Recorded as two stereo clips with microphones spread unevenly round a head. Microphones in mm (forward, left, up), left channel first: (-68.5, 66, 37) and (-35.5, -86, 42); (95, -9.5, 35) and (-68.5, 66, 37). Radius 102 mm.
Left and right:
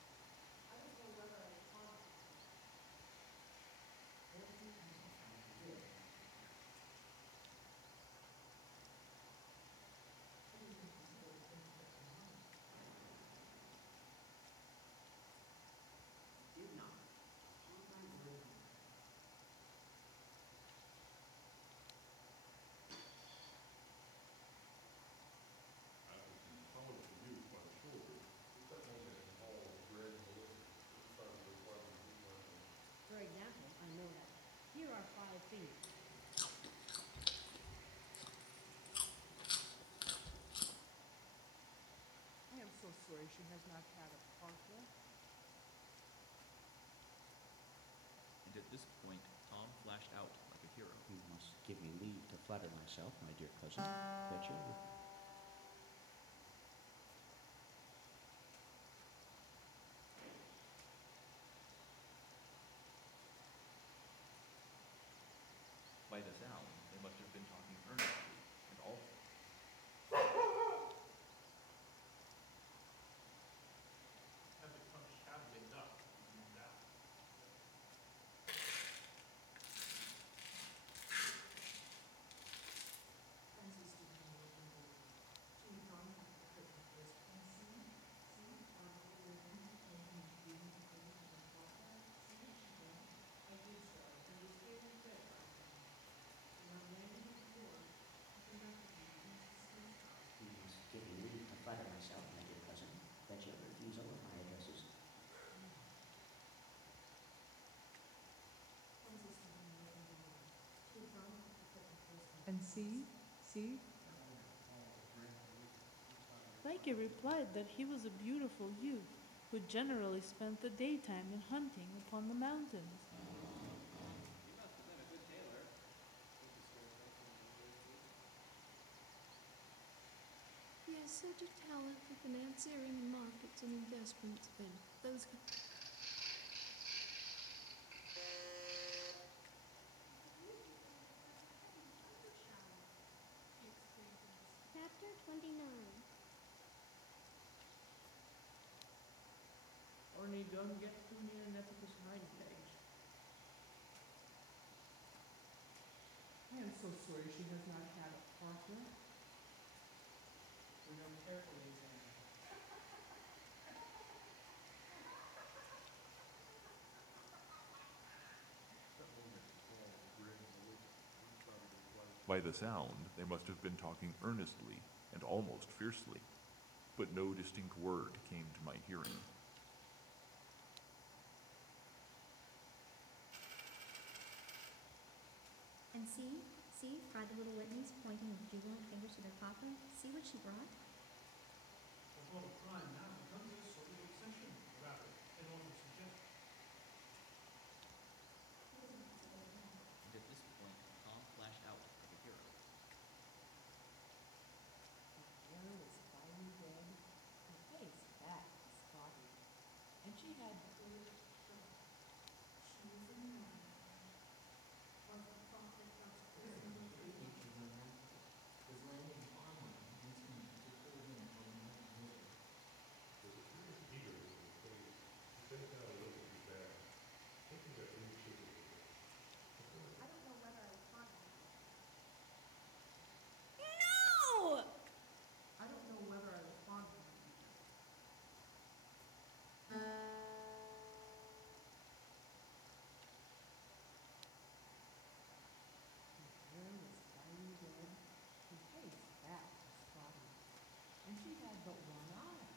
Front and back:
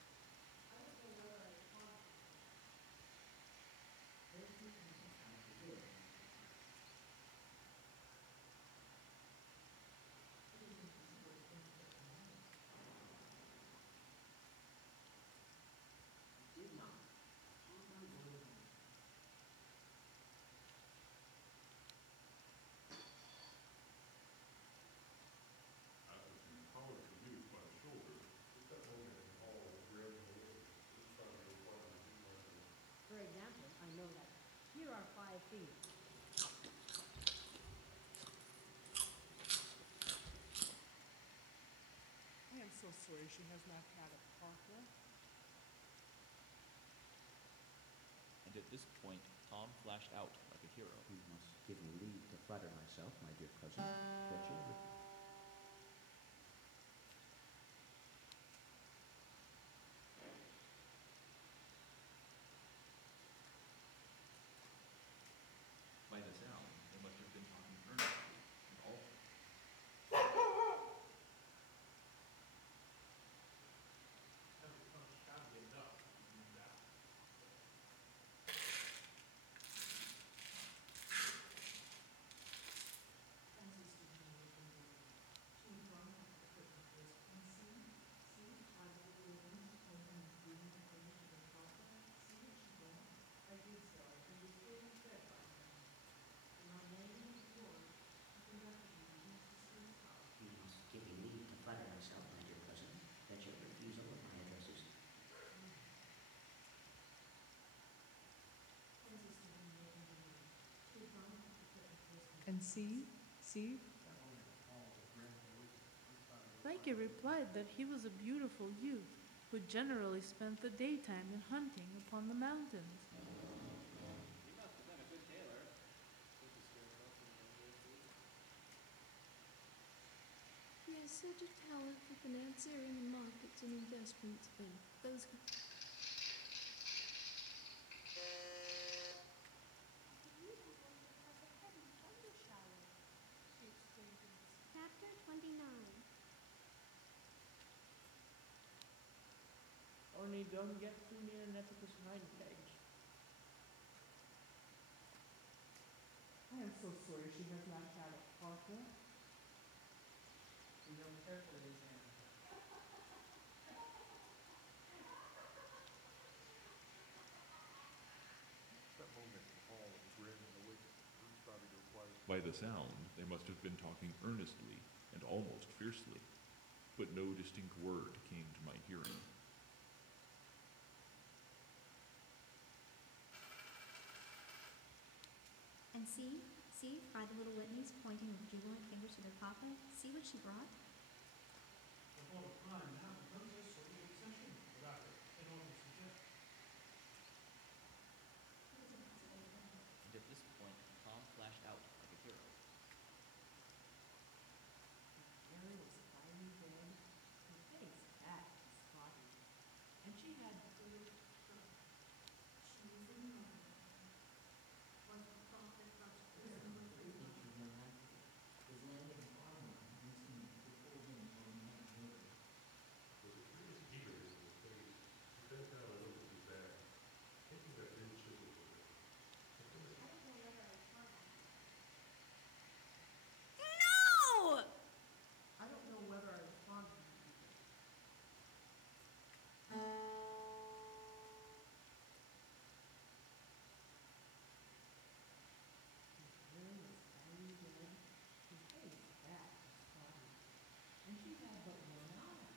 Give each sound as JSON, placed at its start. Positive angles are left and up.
{"t": 0.7, "sound": "a woman speaking", "azimuth_deg": -170, "distance_m": 5.0}
{"t": 4.3, "sound": "a man speaking", "azimuth_deg": -125, "distance_m": 7.5}
{"t": 10.5, "sound": "a woman speaking", "azimuth_deg": -160, "distance_m": 6.5}
{"t": 12.7, "sound": "an explosion", "azimuth_deg": -55, "distance_m": 2.0}
{"t": 16.3, "sound": "a woman speaking", "azimuth_deg": -85, "distance_m": 3.5}
{"t": 22.9, "sound": "a dropped coin", "azimuth_deg": -130, "distance_m": 7.5}
{"t": 26.1, "sound": "a man speaking", "azimuth_deg": -50, "distance_m": 2.0}
{"t": 28.7, "sound": "a man speaking", "azimuth_deg": -5, "distance_m": 5.5}
{"t": 33.1, "sound": "a man speaking", "azimuth_deg": -110, "distance_m": 1.0}
{"t": 35.8, "sound": "chewing", "azimuth_deg": 135, "distance_m": 0.8}
{"t": 42.5, "sound": "a woman speaking", "azimuth_deg": 15, "distance_m": 0.7}
{"t": 48.5, "sound": "a man speaking", "azimuth_deg": 100, "distance_m": 0.8}
{"t": 51.1, "sound": "a man speaking", "azimuth_deg": -130, "distance_m": 0.8}
{"t": 53.8, "sound": "a guitar", "azimuth_deg": -150, "distance_m": 1.9}
{"t": 60.2, "sound": "a pop", "azimuth_deg": -110, "distance_m": 2.5}
{"t": 66.1, "sound": "a man speaking", "azimuth_deg": -175, "distance_m": 2.0}
{"t": 68.0, "sound": "a clap", "azimuth_deg": -45, "distance_m": 1.3}
{"t": 70.1, "sound": "a dog barking", "azimuth_deg": 20, "distance_m": 2.0}
{"t": 74.6, "sound": "a man speaking", "azimuth_deg": -165, "distance_m": 5.5}
{"t": 78.5, "sound": "crushing", "azimuth_deg": 120, "distance_m": 2.0}
{"t": 83.5, "sound": "a woman speaking", "azimuth_deg": -150, "distance_m": 5.0}
{"t": 87.3, "sound": "a woman speaking", "azimuth_deg": -30, "distance_m": 4.0}
{"t": 93.5, "sound": "a woman speaking", "azimuth_deg": -130, "distance_m": 5.0}
{"t": 100.4, "sound": "a man speaking", "azimuth_deg": 165, "distance_m": 3.5}
{"t": 105.3, "sound": "throat clearing", "azimuth_deg": -80, "distance_m": 10.0}
{"t": 109.0, "sound": "a woman speaking", "azimuth_deg": 180, "distance_m": 6.0}
{"t": 112.5, "sound": "a woman speaking", "azimuth_deg": 5, "distance_m": 0.5}
{"t": 114.0, "sound": "a man speaking", "azimuth_deg": -105, "distance_m": 9.0}
{"t": 116.6, "sound": "a woman speaking", "azimuth_deg": 140, "distance_m": 0.6}
{"t": 123.1, "sound": "a drill", "azimuth_deg": -170, "distance_m": 7.5}
{"t": 124.4, "sound": "a man speaking", "azimuth_deg": 120, "distance_m": 3.0}
{"t": 130.9, "sound": "a woman speaking", "azimuth_deg": -65, "distance_m": 0.5}
{"t": 135.5, "sound": "crumpling", "azimuth_deg": 0, "distance_m": 7.5}
{"t": 138.2, "sound": "a buzzer", "azimuth_deg": -60, "distance_m": 1.8}
{"t": 140.1, "sound": "a woman speaking", "azimuth_deg": 85, "distance_m": 1.7}
{"t": 144.7, "sound": "a woman speaking", "azimuth_deg": 155, "distance_m": 0.6}
{"t": 150.1, "sound": "a woman speaking", "azimuth_deg": 110, "distance_m": 2.0}
{"t": 156.5, "sound": "a woman speaking", "azimuth_deg": -95, "distance_m": 1.4}
{"t": 160.8, "sound": "a man speaking", "azimuth_deg": -135, "distance_m": 4.0}
{"t": 162.4, "sound": "laughter", "azimuth_deg": -145, "distance_m": 9.0}
{"t": 169.0, "sound": "a man speaking", "azimuth_deg": 75, "distance_m": 1.6}
{"t": 172.3, "sound": "a man speaking", "azimuth_deg": -150, "distance_m": 0.6}
{"t": 179.0, "sound": "breaking glass", "azimuth_deg": 140, "distance_m": 5.5}
{"t": 183.3, "sound": "a dropped coin", "azimuth_deg": -110, "distance_m": 1.9}
{"t": 185.9, "sound": "a woman speaking", "azimuth_deg": -45, "distance_m": 0.8}
{"t": 192.1, "sound": "a man speaking", "azimuth_deg": -140, "distance_m": 8.5}
{"t": 198.7, "sound": "a woman speaking", "azimuth_deg": -60, "distance_m": 9.5}
{"t": 200.0, "sound": "a man speaking", "azimuth_deg": 110, "distance_m": 1.3}
{"t": 205.2, "sound": "a woman speaking", "azimuth_deg": 160, "distance_m": 2.0}
{"t": 210.8, "sound": "a woman speaking", "azimuth_deg": 140, "distance_m": 5.0}
{"t": 216.3, "sound": "a man speaking", "azimuth_deg": -145, "distance_m": 6.0}
{"t": 223.2, "sound": "a man speaking", "azimuth_deg": -25, "distance_m": 6.5}
{"t": 230.0, "sound": "a woman speaking", "azimuth_deg": -150, "distance_m": 1.8}
{"t": 233.6, "sound": "a shout", "azimuth_deg": -20, "distance_m": 0.5}
{"t": 235.6, "sound": "a woman speaking", "azimuth_deg": -60, "distance_m": 1.8}
{"t": 239.7, "sound": "a guitar", "azimuth_deg": -65, "distance_m": 8.0}
{"t": 246.2, "sound": "a woman speaking", "azimuth_deg": -150, "distance_m": 1.8}